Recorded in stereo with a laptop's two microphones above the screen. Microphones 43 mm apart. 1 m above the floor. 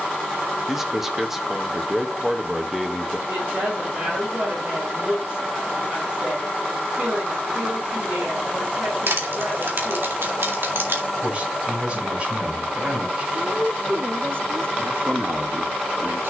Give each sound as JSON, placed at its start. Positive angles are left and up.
{"t": 0.7, "sound": "a man speaking", "side_deg": -10, "distance_m": 1.4}
{"t": 3.3, "sound": "a woman speaking", "side_deg": -30, "distance_m": 3.5}
{"t": 9.1, "sound": "crushing", "side_deg": -65, "distance_m": 1.9}
{"t": 11.2, "sound": "a man speaking", "side_deg": -25, "distance_m": 5.0}
{"t": 13.3, "sound": "a woman speaking", "side_deg": -60, "distance_m": 0.6}
{"t": 14.8, "sound": "a man speaking", "side_deg": -65, "distance_m": 1.7}